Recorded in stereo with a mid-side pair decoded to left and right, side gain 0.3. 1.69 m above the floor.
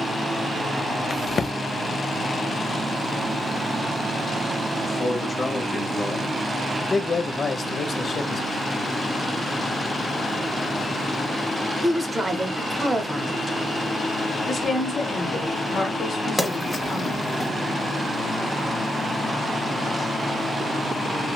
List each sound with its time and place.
1.1 s a crack: 60° left, 0.5 m
4.8 s a man speaking: 45° left, 1.1 m
6.8 s a man speaking: 50° left, 0.6 m
11.8 s a woman speaking: 35° right, 0.8 m
14.5 s a woman speaking: 55° left, 1.6 m
16.4 s a splash: 5° left, 1.4 m